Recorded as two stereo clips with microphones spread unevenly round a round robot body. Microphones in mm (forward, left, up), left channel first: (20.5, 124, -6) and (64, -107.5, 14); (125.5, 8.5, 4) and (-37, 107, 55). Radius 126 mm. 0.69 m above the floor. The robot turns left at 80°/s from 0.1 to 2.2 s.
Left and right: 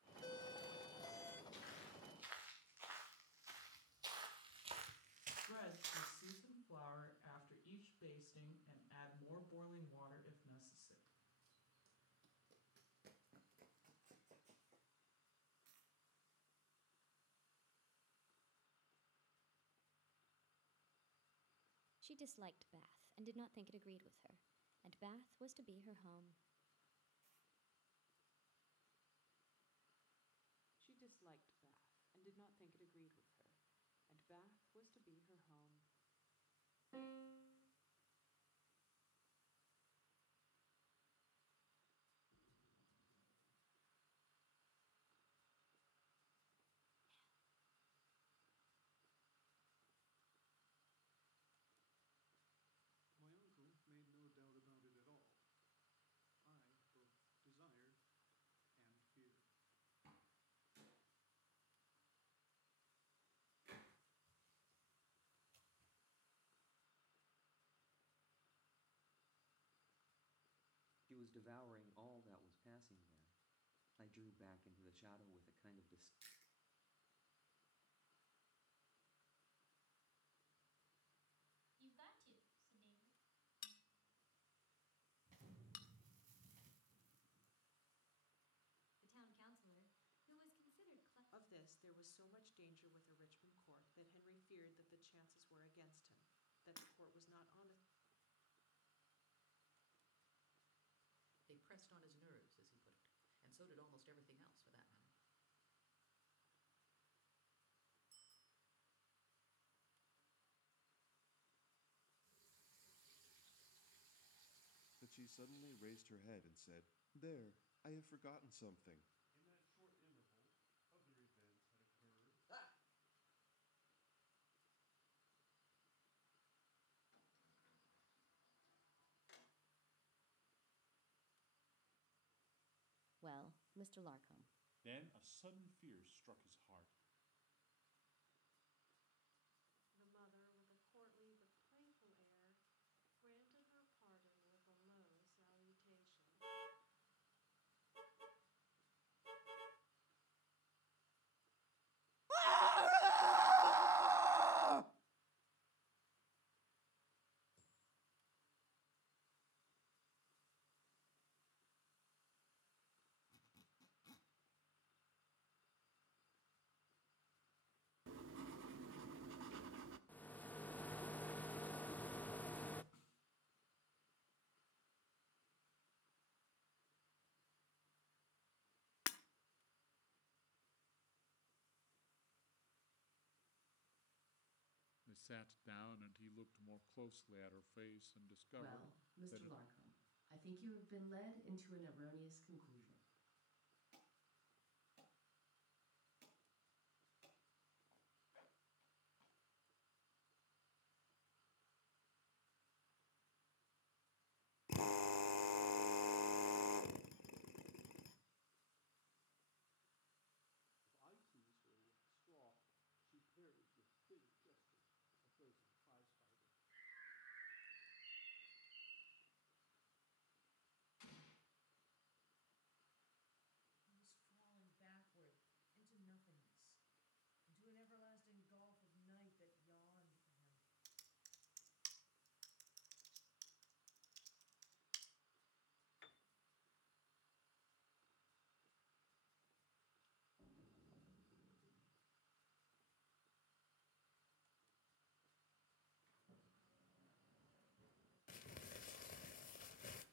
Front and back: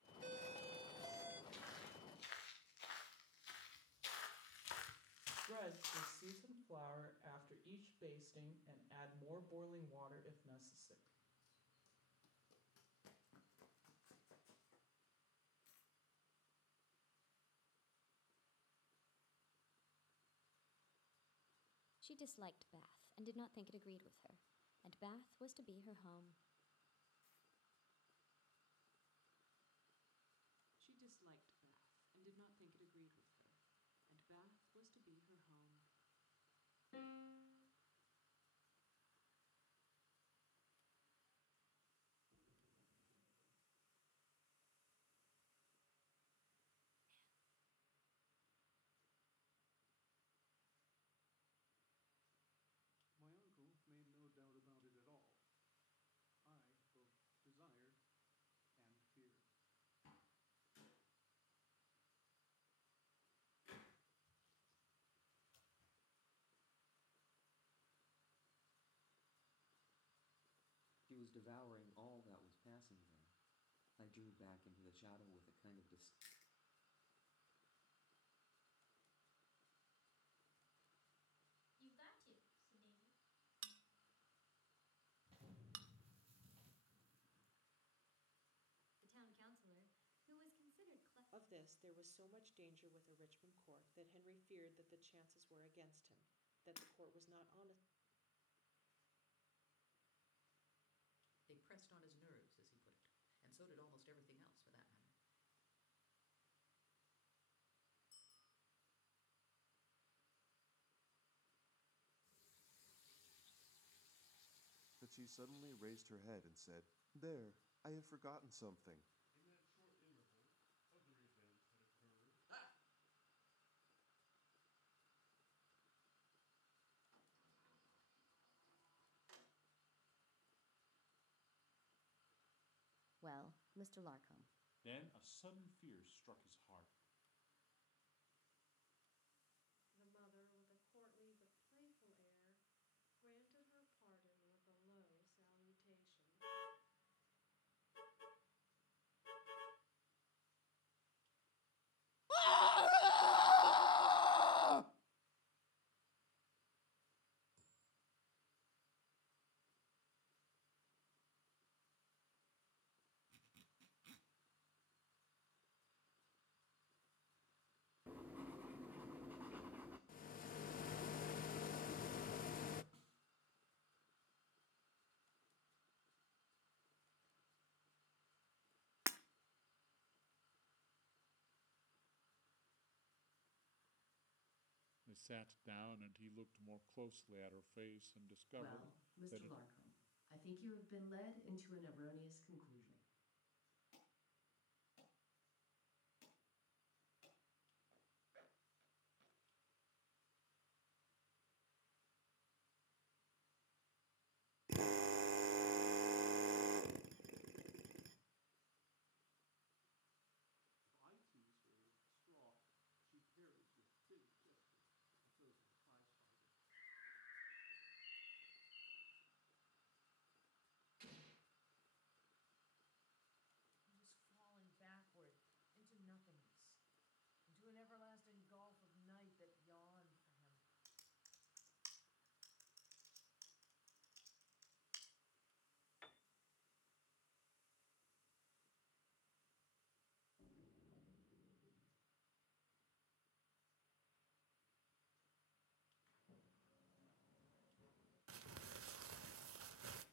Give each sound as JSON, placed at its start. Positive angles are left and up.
{"t": 0.2, "sound": "a doorbell", "azimuth_deg": 135, "distance_m": 1.0}
{"t": 1.5, "sound": "footsteps", "azimuth_deg": 60, "distance_m": 6.0}
{"t": 5.5, "sound": "a woman speaking", "azimuth_deg": 85, "distance_m": 3.5}
{"t": 11.1, "sound": "running footsteps", "azimuth_deg": -70, "distance_m": 1.6}
{"t": 15.7, "sound": "a dropped coin", "azimuth_deg": -60, "distance_m": 3.0}
{"t": 22.0, "sound": "a woman speaking", "azimuth_deg": -25, "distance_m": 0.6}
{"t": 27.2, "sound": "a dropped coin", "azimuth_deg": -15, "distance_m": 9.0}
{"t": 30.8, "sound": "a woman speaking", "azimuth_deg": -175, "distance_m": 1.6}
{"t": 36.9, "sound": "a piano", "azimuth_deg": -5, "distance_m": 6.5}
{"t": 42.3, "sound": "a splash", "azimuth_deg": 130, "distance_m": 3.5}
{"t": 47.1, "sound": "whispering", "azimuth_deg": -175, "distance_m": 0.7}
{"t": 53.2, "sound": "a man speaking", "azimuth_deg": -120, "distance_m": 2.5}
{"t": 60.0, "sound": "a door slam", "azimuth_deg": -35, "distance_m": 8.0}
{"t": 64.2, "sound": "sawing", "azimuth_deg": -30, "distance_m": 8.5}
{"t": 71.1, "sound": "a man speaking", "azimuth_deg": 10, "distance_m": 1.7}
{"t": 76.2, "sound": "chewing", "azimuth_deg": -15, "distance_m": 7.5}
{"t": 81.8, "sound": "a woman speaking", "azimuth_deg": -75, "distance_m": 6.0}
{"t": 83.6, "sound": "a bell", "azimuth_deg": 145, "distance_m": 1.3}
{"t": 85.3, "sound": "an explosion", "azimuth_deg": -140, "distance_m": 3.0}
{"t": 89.0, "sound": "a woman speaking", "azimuth_deg": 135, "distance_m": 3.0}
{"t": 91.3, "sound": "a woman speaking", "azimuth_deg": 90, "distance_m": 1.8}
{"t": 96.8, "sound": "breaking glass", "azimuth_deg": 25, "distance_m": 4.5}
{"t": 101.5, "sound": "a woman speaking", "azimuth_deg": -45, "distance_m": 2.5}
{"t": 108.1, "sound": "a bicycle bell", "azimuth_deg": -30, "distance_m": 7.5}
{"t": 112.2, "sound": "a running tap", "azimuth_deg": -45, "distance_m": 10.0}
{"t": 115.0, "sound": "a man speaking", "azimuth_deg": 65, "distance_m": 0.7}
{"t": 119.3, "sound": "a man speaking", "azimuth_deg": 5, "distance_m": 5.0}
{"t": 122.5, "sound": "a shout", "azimuth_deg": 175, "distance_m": 3.0}
{"t": 127.1, "sound": "a sliding door", "azimuth_deg": 150, "distance_m": 2.5}
{"t": 133.2, "sound": "a woman speaking", "azimuth_deg": -125, "distance_m": 0.5}
{"t": 134.8, "sound": "a man speaking", "azimuth_deg": -25, "distance_m": 1.3}
{"t": 139.9, "sound": "a woman speaking", "azimuth_deg": -55, "distance_m": 3.0}
{"t": 146.4, "sound": "a car horn", "azimuth_deg": -15, "distance_m": 9.0}
{"t": 152.3, "sound": "a scream", "azimuth_deg": 0, "distance_m": 0.7}
{"t": 157.6, "sound": "a dropped coin", "azimuth_deg": 175, "distance_m": 4.5}
{"t": 163.3, "sound": "a zipper", "azimuth_deg": 165, "distance_m": 0.7}
{"t": 168.1, "sound": "writing", "azimuth_deg": -120, "distance_m": 1.0}
{"t": 170.1, "sound": "a rattle", "azimuth_deg": 15, "distance_m": 0.6}
{"t": 172.9, "sound": "a snare drum", "azimuth_deg": 90, "distance_m": 4.5}
{"t": 179.1, "sound": "breaking glass", "azimuth_deg": 70, "distance_m": 0.7}
{"t": 185.1, "sound": "a man speaking", "azimuth_deg": 95, "distance_m": 0.6}
{"t": 188.6, "sound": "a woman speaking", "azimuth_deg": -35, "distance_m": 8.0}
{"t": 193.9, "sound": "an alarm", "azimuth_deg": -35, "distance_m": 10.0}
{"t": 197.9, "sound": "a zipper", "azimuth_deg": 120, "distance_m": 1.8}
{"t": 204.7, "sound": "a drill", "azimuth_deg": 125, "distance_m": 1.2}
{"t": 210.9, "sound": "a man speaking", "azimuth_deg": 170, "distance_m": 1.8}
{"t": 216.7, "sound": "a bird", "azimuth_deg": -45, "distance_m": 8.0}
{"t": 221.0, "sound": "an explosion", "azimuth_deg": 105, "distance_m": 5.0}
{"t": 223.9, "sound": "a woman speaking", "azimuth_deg": 50, "distance_m": 3.5}
{"t": 230.8, "sound": "typing on a keyboard", "azimuth_deg": -125, "distance_m": 1.3}
{"t": 236.0, "sound": "a piano", "azimuth_deg": 55, "distance_m": 0.8}
{"t": 240.4, "sound": "a splash", "azimuth_deg": 0, "distance_m": 7.0}
{"t": 246.1, "sound": "a sliding door", "azimuth_deg": -40, "distance_m": 6.5}
{"t": 248.3, "sound": "crumpling", "azimuth_deg": 160, "distance_m": 1.0}